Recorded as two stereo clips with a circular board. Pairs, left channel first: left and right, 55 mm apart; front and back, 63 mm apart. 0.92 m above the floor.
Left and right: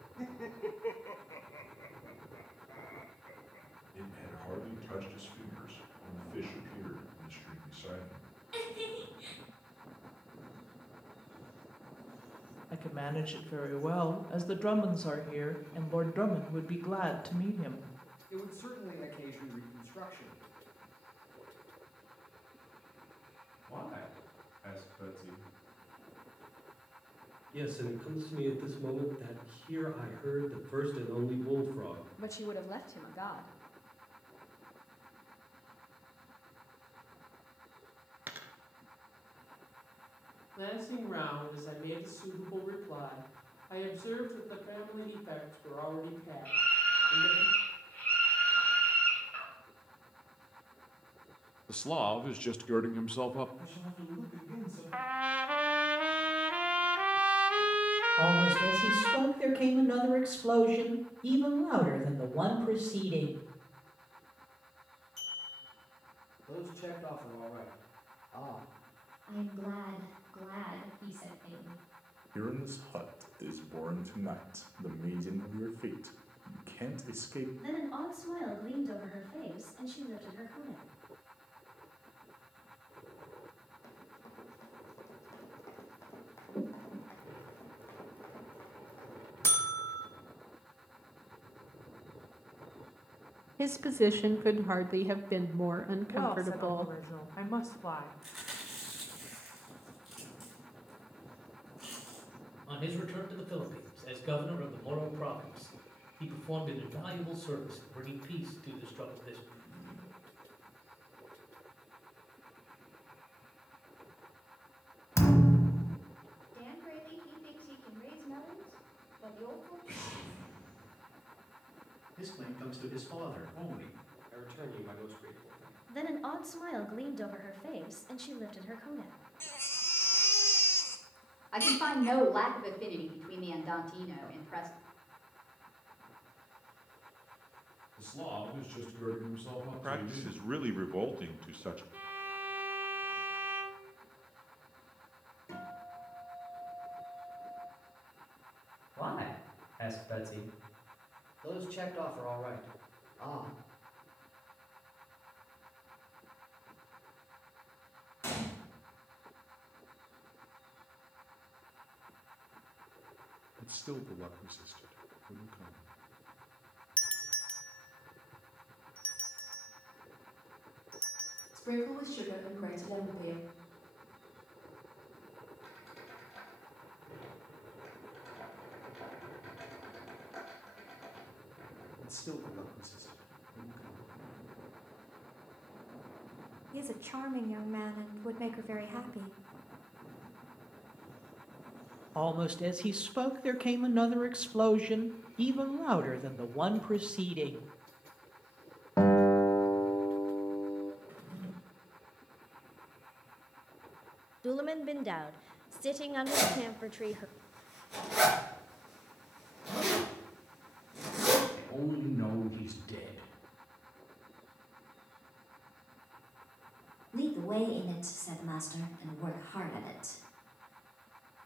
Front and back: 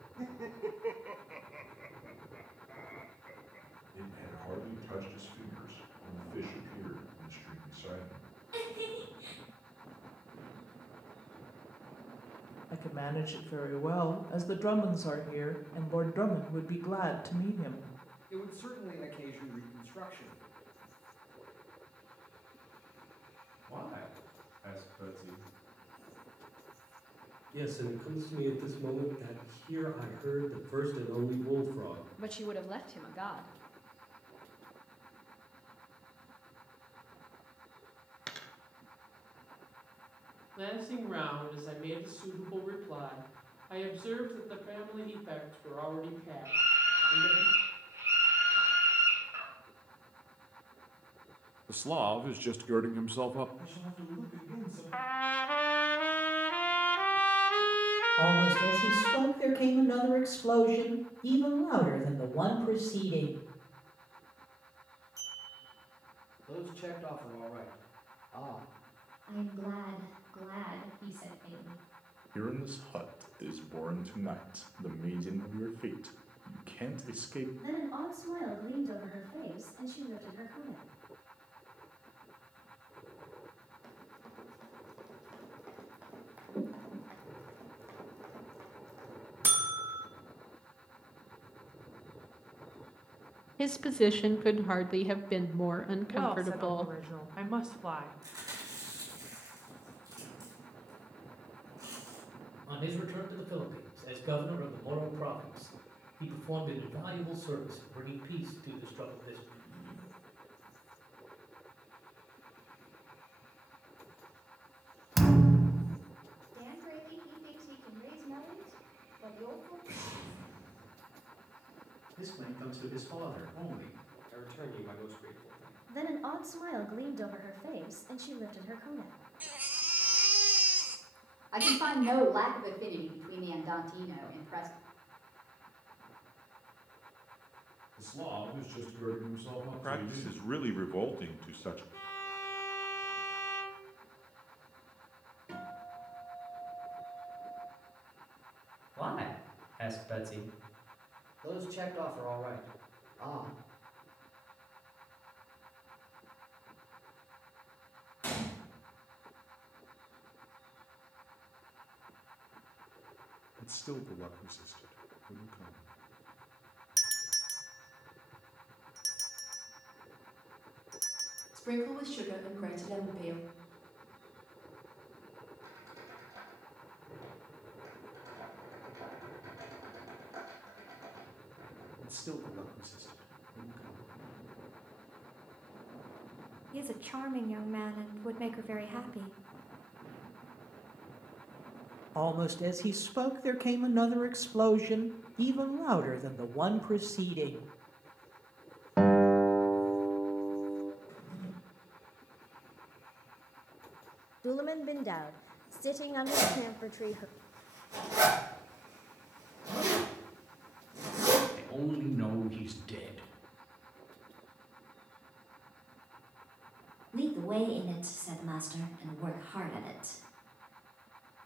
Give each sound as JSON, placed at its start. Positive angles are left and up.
{"t": 0.2, "sound": "laughter", "azimuth_deg": 180, "distance_m": 1.2}
{"t": 3.9, "sound": "a man speaking", "azimuth_deg": 180, "distance_m": 5.0}
{"t": 8.5, "sound": "a giggle", "azimuth_deg": 180, "distance_m": 4.5}
{"t": 12.7, "sound": "a woman speaking", "azimuth_deg": 20, "distance_m": 1.4}
{"t": 18.3, "sound": "a man speaking", "azimuth_deg": 55, "distance_m": 2.5}
{"t": 23.7, "sound": "a man speaking", "azimuth_deg": 160, "distance_m": 6.0}
{"t": 27.5, "sound": "a man speaking", "azimuth_deg": -160, "distance_m": 3.0}
{"t": 32.2, "sound": "a woman speaking", "azimuth_deg": 75, "distance_m": 1.2}
{"t": 38.3, "sound": "a dropped coin", "azimuth_deg": -65, "distance_m": 1.0}
{"t": 40.6, "sound": "a woman speaking", "azimuth_deg": 115, "distance_m": 3.0}
{"t": 46.5, "sound": "a scream", "azimuth_deg": 150, "distance_m": 7.0}
{"t": 51.7, "sound": "a man speaking", "azimuth_deg": 150, "distance_m": 0.7}
{"t": 53.6, "sound": "a man speaking", "azimuth_deg": 125, "distance_m": 4.0}
{"t": 54.9, "sound": "a trumpet", "azimuth_deg": -45, "distance_m": 0.7}
{"t": 58.2, "sound": "a man speaking", "azimuth_deg": -20, "distance_m": 2.5}
{"t": 65.2, "sound": "a clink", "azimuth_deg": 170, "distance_m": 7.0}
{"t": 66.5, "sound": "a man speaking", "azimuth_deg": 60, "distance_m": 3.0}
{"t": 69.3, "sound": "a woman speaking", "azimuth_deg": -150, "distance_m": 2.0}
{"t": 72.3, "sound": "a man speaking", "azimuth_deg": -115, "distance_m": 1.3}
{"t": 77.6, "sound": "a woman speaking", "azimuth_deg": -175, "distance_m": 7.0}
{"t": 83.8, "sound": "running footsteps", "azimuth_deg": 85, "distance_m": 2.5}
{"t": 89.4, "sound": "a buzzer", "azimuth_deg": 130, "distance_m": 1.1}
{"t": 93.6, "sound": "a woman speaking", "azimuth_deg": -75, "distance_m": 0.6}
{"t": 96.1, "sound": "a woman speaking", "azimuth_deg": 105, "distance_m": 1.1}
{"t": 98.2, "sound": "chewing", "azimuth_deg": 180, "distance_m": 5.5}
{"t": 102.7, "sound": "a man speaking", "azimuth_deg": 170, "distance_m": 4.0}
{"t": 109.5, "sound": "a drawer", "azimuth_deg": 50, "distance_m": 4.0}
{"t": 115.2, "sound": "a thud", "azimuth_deg": 90, "distance_m": 1.2}
{"t": 116.5, "sound": "a woman speaking", "azimuth_deg": 150, "distance_m": 3.0}
{"t": 119.8, "sound": "an explosion", "azimuth_deg": 165, "distance_m": 6.0}
{"t": 122.2, "sound": "a man speaking", "azimuth_deg": 175, "distance_m": 5.0}
{"t": 124.3, "sound": "a man speaking", "azimuth_deg": -25, "distance_m": 2.0}
{"t": 125.9, "sound": "a woman speaking", "azimuth_deg": 170, "distance_m": 1.4}
{"t": 129.4, "sound": "a baby crying", "azimuth_deg": 120, "distance_m": 0.9}
{"t": 131.5, "sound": "a woman speaking", "azimuth_deg": 165, "distance_m": 2.5}
{"t": 138.0, "sound": "a man speaking", "azimuth_deg": 160, "distance_m": 5.5}
{"t": 139.7, "sound": "a man speaking", "azimuth_deg": -40, "distance_m": 0.9}
{"t": 141.9, "sound": "a violin", "azimuth_deg": -35, "distance_m": 0.9}
{"t": 145.5, "sound": "a guitar", "azimuth_deg": 115, "distance_m": 4.0}
{"t": 149.0, "sound": "a man speaking", "azimuth_deg": 90, "distance_m": 4.0}
{"t": 151.4, "sound": "a man speaking", "azimuth_deg": 155, "distance_m": 3.5}
{"t": 158.2, "sound": "a gunshot", "azimuth_deg": 50, "distance_m": 3.0}
{"t": 163.6, "sound": "a man speaking", "azimuth_deg": -40, "distance_m": 1.0}
{"t": 167.0, "sound": "a doorbell", "azimuth_deg": 95, "distance_m": 0.9}
{"t": 171.6, "sound": "a woman speaking", "azimuth_deg": 85, "distance_m": 3.5}
{"t": 175.6, "sound": "a squeak", "azimuth_deg": -175, "distance_m": 4.5}
{"t": 182.0, "sound": "a man speaking", "azimuth_deg": 125, "distance_m": 1.4}
{"t": 186.7, "sound": "a woman speaking", "azimuth_deg": -125, "distance_m": 1.2}
{"t": 192.2, "sound": "a man speaking", "azimuth_deg": -160, "distance_m": 0.8}
{"t": 199.0, "sound": "a guitar", "azimuth_deg": 100, "distance_m": 1.4}
{"t": 201.1, "sound": "a drawer", "azimuth_deg": -35, "distance_m": 1.7}
{"t": 204.4, "sound": "a woman speaking", "azimuth_deg": -15, "distance_m": 0.5}
{"t": 206.3, "sound": "a zipper", "azimuth_deg": 180, "distance_m": 4.5}
{"t": 211.6, "sound": "a man speaking", "azimuth_deg": 90, "distance_m": 2.5}
{"t": 217.1, "sound": "a woman speaking", "azimuth_deg": 120, "distance_m": 2.5}